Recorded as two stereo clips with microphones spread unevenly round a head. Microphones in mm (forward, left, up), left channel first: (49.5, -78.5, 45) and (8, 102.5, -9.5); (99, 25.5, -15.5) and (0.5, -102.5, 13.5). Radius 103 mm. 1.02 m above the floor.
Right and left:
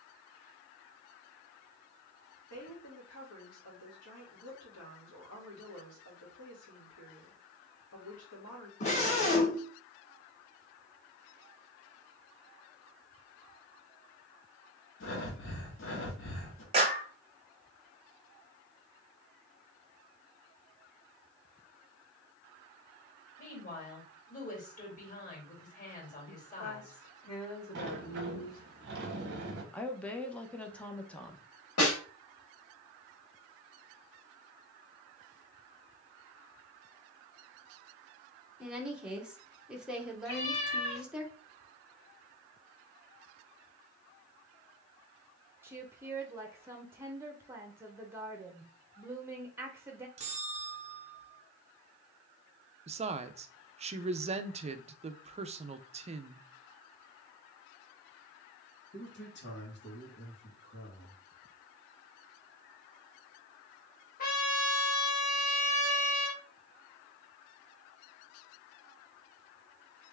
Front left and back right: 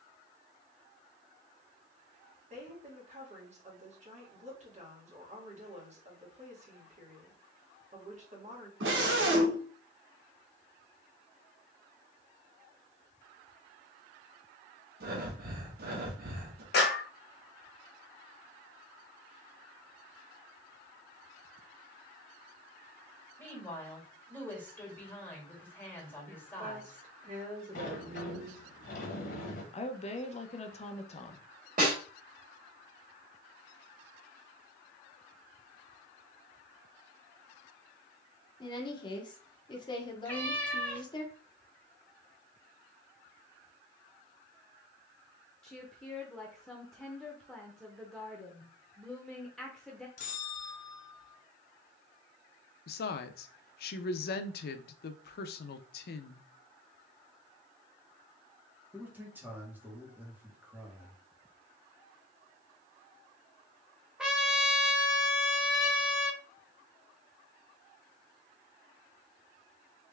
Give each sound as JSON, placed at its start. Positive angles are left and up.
{"t": 2.5, "sound": "a woman speaking", "azimuth_deg": -80, "distance_m": 2.0}
{"t": 8.8, "sound": "a scream", "azimuth_deg": -140, "distance_m": 1.5}
{"t": 15.0, "sound": "breathing", "azimuth_deg": -105, "distance_m": 1.3}
{"t": 16.7, "sound": "a clap", "azimuth_deg": 50, "distance_m": 1.4}
{"t": 23.4, "sound": "a woman speaking", "azimuth_deg": -25, "distance_m": 2.5}
{"t": 26.3, "sound": "a woman speaking", "azimuth_deg": -90, "distance_m": 2.5}
{"t": 27.8, "sound": "a sliding door", "azimuth_deg": 80, "distance_m": 1.1}
{"t": 29.7, "sound": "a woman speaking", "azimuth_deg": 15, "distance_m": 0.8}
{"t": 31.8, "sound": "a snare drum", "azimuth_deg": -95, "distance_m": 2.0}
{"t": 38.6, "sound": "a woman speaking", "azimuth_deg": 45, "distance_m": 0.8}
{"t": 40.2, "sound": "a cat meowing", "azimuth_deg": -30, "distance_m": 2.5}
{"t": 45.6, "sound": "a woman speaking", "azimuth_deg": 120, "distance_m": 0.7}
{"t": 50.2, "sound": "a bell", "azimuth_deg": 45, "distance_m": 0.8}
{"t": 52.9, "sound": "a woman speaking", "azimuth_deg": 55, "distance_m": 0.5}
{"t": 58.9, "sound": "a man speaking", "azimuth_deg": -45, "distance_m": 1.8}
{"t": 64.2, "sound": "a trumpet", "azimuth_deg": -45, "distance_m": 1.5}